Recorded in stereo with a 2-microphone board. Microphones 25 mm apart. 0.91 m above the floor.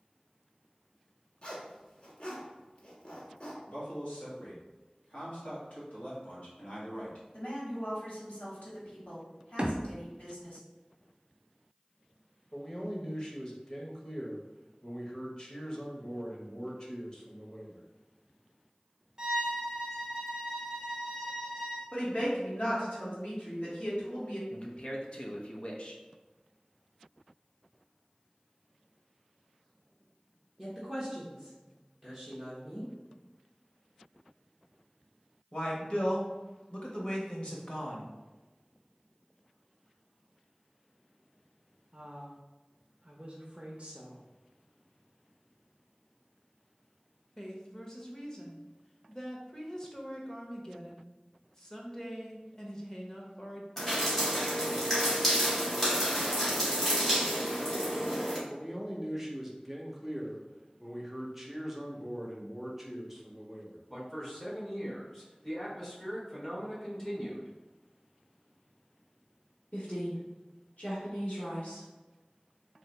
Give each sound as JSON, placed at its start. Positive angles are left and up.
{"t": 1.4, "sound": "a zipper", "side_deg": 45, "distance_m": 1.4}
{"t": 3.6, "sound": "a man speaking", "side_deg": 55, "distance_m": 1.8}
{"t": 7.3, "sound": "a woman speaking", "side_deg": 75, "distance_m": 1.7}
{"t": 9.6, "sound": "a thud", "side_deg": -35, "distance_m": 0.7}
{"t": 12.5, "sound": "a man speaking", "side_deg": 30, "distance_m": 0.9}
{"t": 19.2, "sound": "a violin", "side_deg": -30, "distance_m": 0.7}
{"t": 21.9, "sound": "a woman speaking", "side_deg": 65, "distance_m": 1.9}
{"t": 24.5, "sound": "a man speaking", "side_deg": 40, "distance_m": 0.6}
{"t": 30.6, "sound": "a woman speaking", "side_deg": 10, "distance_m": 1.1}
{"t": 35.5, "sound": "a man speaking", "side_deg": 45, "distance_m": 1.1}
{"t": 41.9, "sound": "a woman speaking", "side_deg": -40, "distance_m": 0.6}
{"t": 47.4, "sound": "a woman speaking", "side_deg": 20, "distance_m": 0.8}
{"t": 53.8, "sound": "dripping", "side_deg": 15, "distance_m": 1.7}
{"t": 58.5, "sound": "a man speaking", "side_deg": -10, "distance_m": 0.7}
{"t": 63.9, "sound": "a man speaking", "side_deg": 20, "distance_m": 1.8}
{"t": 69.7, "sound": "a woman speaking", "side_deg": 60, "distance_m": 1.1}